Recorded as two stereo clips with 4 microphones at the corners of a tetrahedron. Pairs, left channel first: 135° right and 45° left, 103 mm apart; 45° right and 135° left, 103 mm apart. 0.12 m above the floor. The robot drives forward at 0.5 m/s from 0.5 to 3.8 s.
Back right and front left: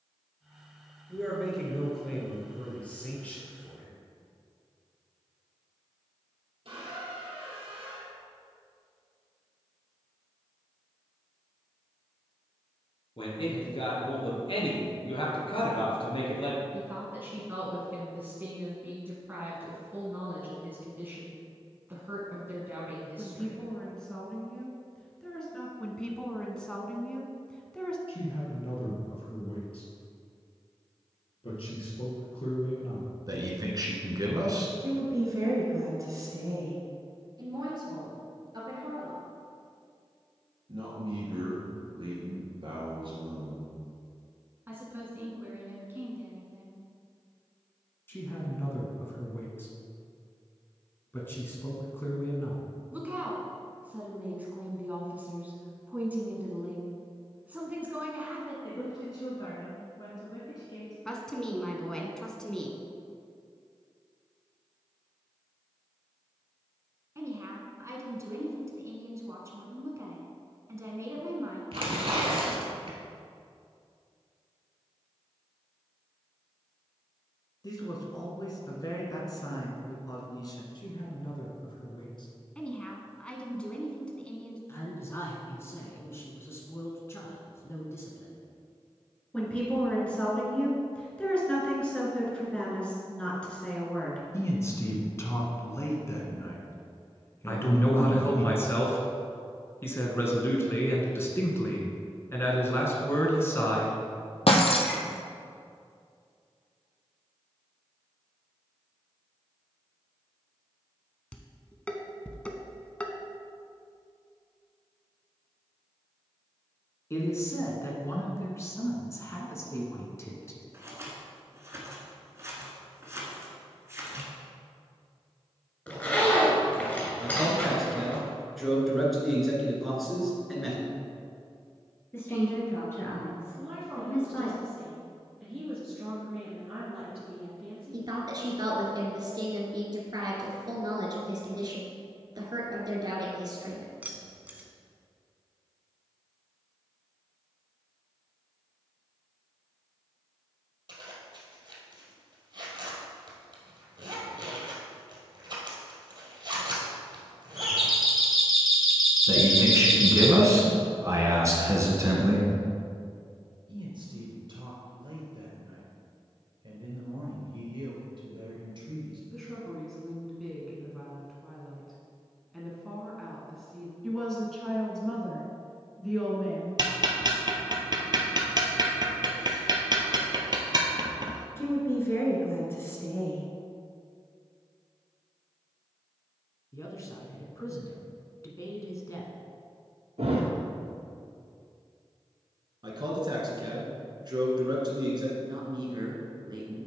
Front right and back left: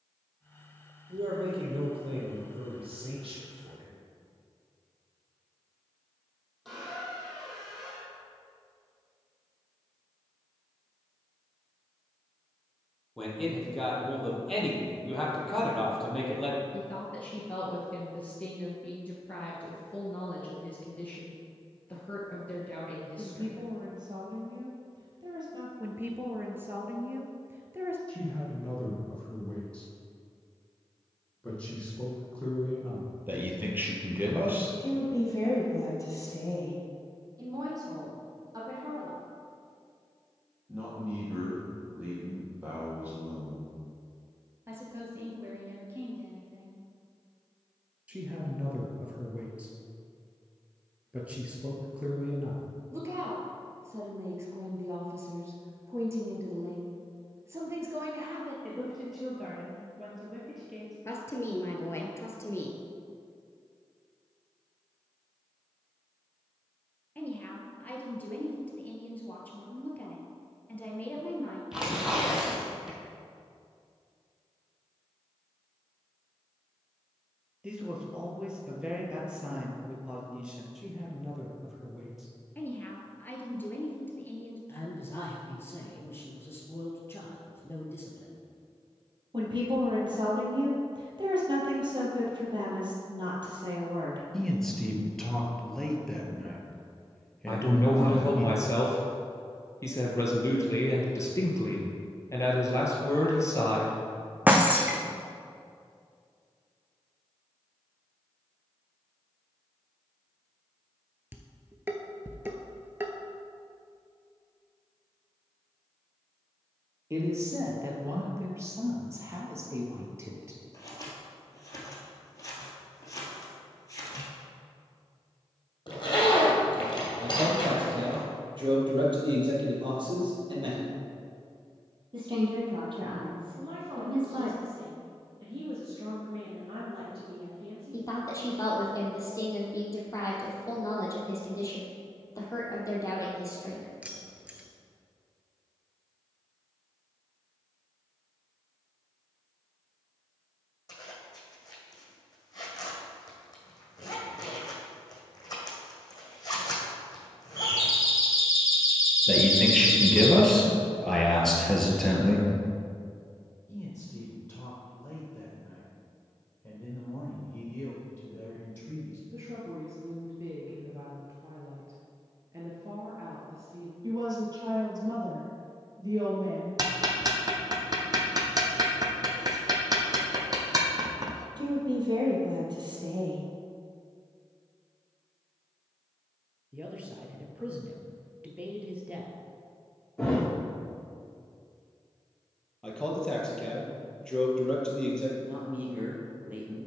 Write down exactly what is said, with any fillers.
We are making no claim of early saintship for him. When it has got hold of anything, you have to cut it off to make it let. He thought that she felt with him the sting of being deprived of full knowledge of his condition, the hurt of their doubting his When people strength. are insulting you, there is no when people are insulting you, there is She had another of her ways, but she spoke clearly enough. That you think she can give us? She would be very glad to stay. Imoito, apehola. Not meager, laden vows alone. I suppose the inquiry never came to anything. She had another of her ways, but she spoke clearly enough. Look out! Suddenly exclaimed the officers, pointing into the lane. Something's going to happen. They moved into a garden in front of the wicket gate. Trust to me, my boy, trust to me. Anyhow, I didn't do anything to the Indian's watch more than look at it, and I made up my mind. This was always a very bad sign for the politician. She had another of her ways. Anyhow, I didn't do anything to the Indian's. And as I have been saying, she was a spoiled child with no discipline. When people are insulting you, there is nothing so good for them as not to say a word. He and Stephen talked late that night. I don't know how to help myself, he said resolutely and distinctly, and at his last word he sighed. It is said that one of their sons has a white tint. I called a taxicab, drove direct to the executive offices, and met him. The stranger dropped her eyes. Well, my father was just the same, and he was a stronger man than I'm like to be, Aunt Pansy. He thought that she felt with him the sting of being deprived of full knowledge of his condition, the hurt of their doubting his strength. That you think she can give us? I asked hesitantly. He and Stephen talked late that night, and in the morning he yielded to their entreaties. The shrubberies loomed big in the violet twilight, and afar out the sea of. She was the child's mother, the old man. She would be very glad to stay. The other side had imprisoned him, debated his death. I called a taxicab, drove direct to the exec. Not meager, laden,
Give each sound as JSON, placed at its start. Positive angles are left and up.
{"t": 1.1, "sound": "a man speaking", "azimuth_deg": 130, "distance_m": 2.0}
{"t": 6.7, "sound": "a squeak", "azimuth_deg": 45, "distance_m": 2.5}
{"t": 13.2, "sound": "a man speaking", "azimuth_deg": -130, "distance_m": 2.0}
{"t": 16.7, "sound": "a woman speaking", "azimuth_deg": 5, "distance_m": 1.6}
{"t": 23.2, "sound": "a woman speaking", "azimuth_deg": 145, "distance_m": 2.0}
{"t": 25.8, "sound": "a woman speaking", "azimuth_deg": 155, "distance_m": 1.1}
{"t": 28.1, "sound": "a man speaking", "azimuth_deg": -125, "distance_m": 2.5}
{"t": 33.3, "sound": "a man speaking", "azimuth_deg": 75, "distance_m": 1.4}
{"t": 34.8, "sound": "a woman speaking", "azimuth_deg": 0, "distance_m": 2.5}
{"t": 37.4, "sound": "a woman speaking", "azimuth_deg": 85, "distance_m": 2.5}
{"t": 40.7, "sound": "a man speaking", "azimuth_deg": 65, "distance_m": 3.0}
{"t": 44.7, "sound": "a woman speaking", "azimuth_deg": 95, "distance_m": 1.9}
{"t": 48.1, "sound": "a man speaking", "azimuth_deg": -165, "distance_m": 1.6}
{"t": 52.9, "sound": "a woman speaking", "azimuth_deg": 105, "distance_m": 1.6}
{"t": 58.6, "sound": "a woman speaking", "azimuth_deg": -135, "distance_m": 1.5}
{"t": 61.0, "sound": "a woman speaking", "azimuth_deg": -60, "distance_m": 1.1}
{"t": 67.2, "sound": "a woman speaking", "azimuth_deg": 15, "distance_m": 1.4}
{"t": 71.7, "sound": "tearing paper", "azimuth_deg": 50, "distance_m": 1.7}
{"t": 77.6, "sound": "a man speaking", "azimuth_deg": -150, "distance_m": 1.7}
{"t": 80.8, "sound": "a man speaking", "azimuth_deg": -140, "distance_m": 1.9}
{"t": 82.5, "sound": "a woman speaking", "azimuth_deg": -75, "distance_m": 1.1}
{"t": 84.7, "sound": "a man speaking", "azimuth_deg": -90, "distance_m": 1.7}
{"t": 89.3, "sound": "a woman speaking", "azimuth_deg": 150, "distance_m": 2.0}
{"t": 94.3, "sound": "a man speaking", "azimuth_deg": -125, "distance_m": 1.4}
{"t": 97.5, "sound": "a man speaking", "azimuth_deg": -85, "distance_m": 1.5}
{"t": 104.5, "sound": "breaking glass", "azimuth_deg": -150, "distance_m": 1.0}
{"t": 111.3, "sound": "dishes clattering", "azimuth_deg": 165, "distance_m": 0.8}
{"t": 117.1, "sound": "a woman speaking", "azimuth_deg": 180, "distance_m": 1.5}
{"t": 120.7, "sound": "scissors", "azimuth_deg": -5, "distance_m": 1.7}
{"t": 125.9, "sound": "a zipper", "azimuth_deg": -65, "distance_m": 2.5}
{"t": 127.2, "sound": "a man speaking", "azimuth_deg": 135, "distance_m": 2.0}
{"t": 132.1, "sound": "a woman speaking", "azimuth_deg": 160, "distance_m": 2.5}
{"t": 133.6, "sound": "a woman speaking", "azimuth_deg": 115, "distance_m": 2.5}
{"t": 137.9, "sound": "a woman speaking", "azimuth_deg": 5, "distance_m": 1.9}
{"t": 144.0, "sound": "keys jangling", "azimuth_deg": 85, "distance_m": 1.0}
{"t": 150.9, "sound": "a zipper", "azimuth_deg": 5, "distance_m": 2.0}
{"t": 157.6, "sound": "a doorbell", "azimuth_deg": -40, "distance_m": 2.0}
{"t": 159.3, "sound": "a man speaking", "azimuth_deg": 40, "distance_m": 1.8}
{"t": 163.7, "sound": "a man speaking", "azimuth_deg": 25, "distance_m": 2.5}
{"t": 169.3, "sound": "a woman speaking", "azimuth_deg": 135, "distance_m": 1.4}
{"t": 174.0, "sound": "a woman speaking", "azimuth_deg": 140, "distance_m": 2.0}
{"t": 176.8, "sound": "ticking", "azimuth_deg": 85, "distance_m": 1.0}
{"t": 181.6, "sound": "a woman speaking", "azimuth_deg": 165, "distance_m": 1.8}
{"t": 186.7, "sound": "a man speaking", "azimuth_deg": -160, "distance_m": 1.3}
{"t": 190.2, "sound": "a thud", "azimuth_deg": 35, "distance_m": 2.5}
{"t": 192.8, "sound": "a man speaking", "azimuth_deg": 35, "distance_m": 1.7}
{"t": 195.4, "sound": "a man speaking", "azimuth_deg": 65, "distance_m": 1.8}